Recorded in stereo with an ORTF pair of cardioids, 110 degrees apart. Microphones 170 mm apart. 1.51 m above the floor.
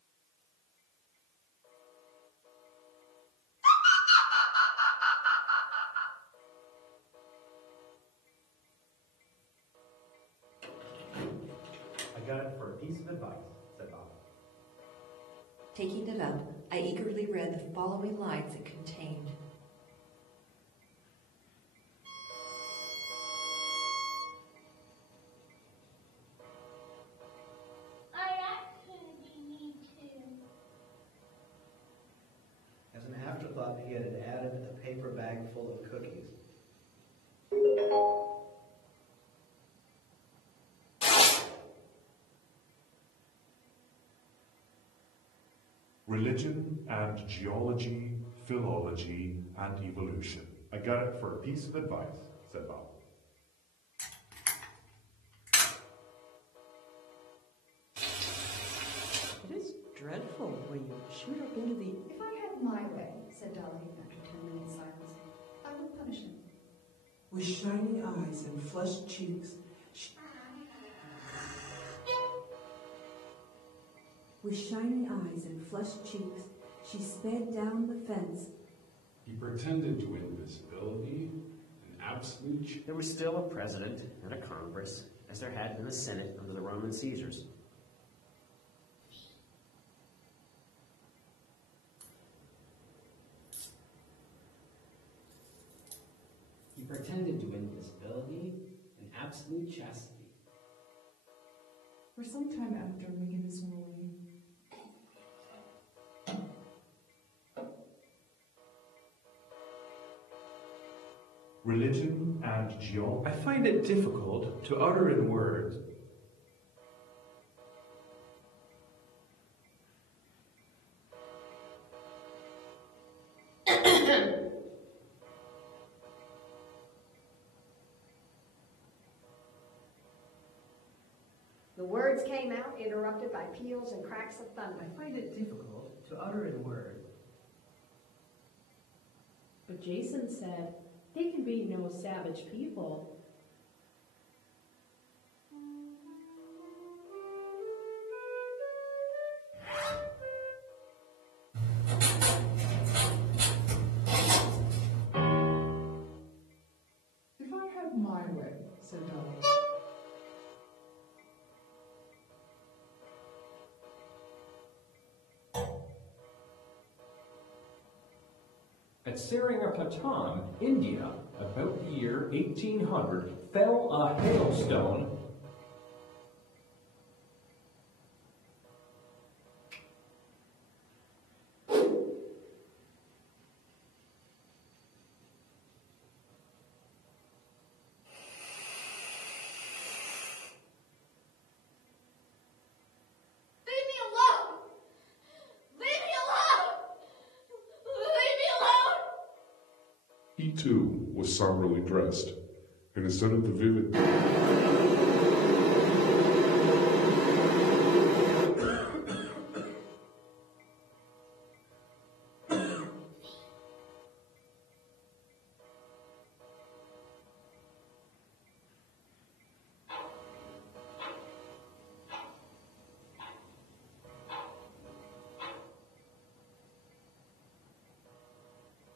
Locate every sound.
3.6 s a scream: 45° left, 1.4 m; by 6.1 s 50° right, 0.7 m
10.6 s keys jangling: 50° right, 1.6 m
12.1 s a man speaking: 5° right, 1.8 m
15.8 s a woman speaking: 50° right, 0.8 m
22.1 s a violin: 30° right, 1.1 m
28.1 s a child speaking: 30° right, 1.6 m
32.9 s a man speaking: 65° right, 0.9 m
37.5 s a ringtone: 50° right, 1.1 m
41.0 s tearing paper: 30° left, 0.6 m
46.1 s a man speaking: 35° right, 0.7 m
50.7 s a man speaking: 45° right, 0.6 m
54.0 s a camera shutter: 10° left, 1.0 m
58.0 s frying: 45° right, 0.9 m
59.4 s a woman speaking: 5° right, 0.5 m
62.1 s a woman speaking: 50° left, 1.3 m
67.3 s a woman speaking: 5° right, 2.0 m
70.2 s a squeak: 15° right, 1.1 m
72.1 s a violin: 30° right, 0.6 m
74.4 s a woman speaking: 15° right, 0.5 m
79.3 s a man speaking: 50° right, 0.9 m
82.9 s a man speaking: 15° left, 0.5 m
89.0 s whispering: 35° left, 1.4 m
92.0 s a crack: 35° right, 1.1 m
96.8 s a man speaking: 40° right, 1.5 m
102.2 s a woman speaking: 15° left, 1.1 m
104.7 s a clink: 55° right, 1.2 m
111.6 s a man speaking: 45° left, 0.7 m
113.2 s a man speaking: 55° right, 0.7 m
123.7 s throat clearing: 30° right, 1.6 m
131.8 s a woman speaking: 5° right, 1.0 m
134.8 s a man speaking: straight ahead, 2.0 m
139.7 s a woman speaking: 40° left, 0.5 m
145.5 s a flute: 35° right, 0.7 m
149.5 s a zipper: 15° left, 0.7 m
151.6 s writing: 65° right, 1.0 m
155.1 s a piano: 25° right, 1.7 m
157.4 s a woman speaking: 20° left, 1.6 m
159.4 s a violin: 20° left, 1.1 m
165.5 s a clunk: 5° right, 2.0 m
169.1 s a man speaking: 30° left, 0.6 m
174.2 s an explosion: 55° right, 0.5 m
179.7 s a finger snap: 10° right, 1.9 m
181.7 s a whoosh: 25° right, 0.7 m
188.1 s a hiss: 10° left, 1.7 m
193.7 s a shout: straight ahead, 1.1 m
200.4 s a man speaking: 50° left, 0.6 m
203.9 s boiling: 60° right, 1.3 m
208.6 s a cough: 10° right, 1.9 m
213.1 s whispering: 65° right, 1.1 m
219.9 s ticking: 30° left, 1.6 m